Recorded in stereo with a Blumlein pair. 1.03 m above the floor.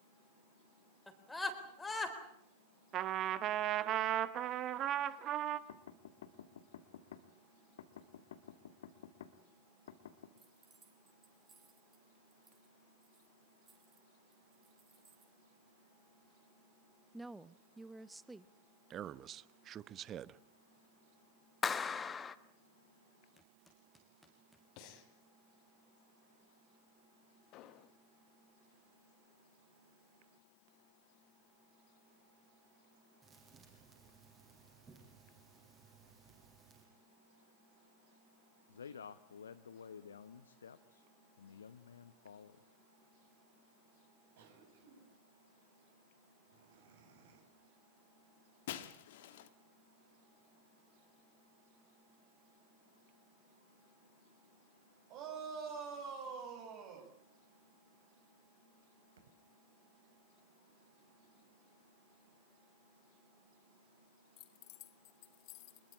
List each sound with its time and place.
1.1 s a scream: 5° left, 4 m; by 2.2 s 15° left, 4 m
2.9 s a trumpet: 30° right, 1.2 m
5.7 s knocking: 60° left, 1.8 m
10.4 s keys jangling: 15° right, 4.5 m
17.1 s a woman speaking: 5° right, 0.7 m
18.9 s a man speaking: 25° right, 0.8 m
21.6 s a clap: 20° left, 1.0 m
23.4 s footsteps: straight ahead, 4 m
24.8 s breathing: 45° left, 3 m
27.5 s an explosion: 40° left, 1.4 m
33.2 s a thud: 20° right, 7.5 m
38.7 s a man speaking: 70° left, 0.8 m
44.4 s a cough: 55° right, 7 m
48.7 s breaking glass: 55° left, 1.5 m
55.1 s a shout: 40° right, 7 m
59.2 s a thud: 65° right, 3.5 m
64.4 s keys jangling: 40° left, 0.9 m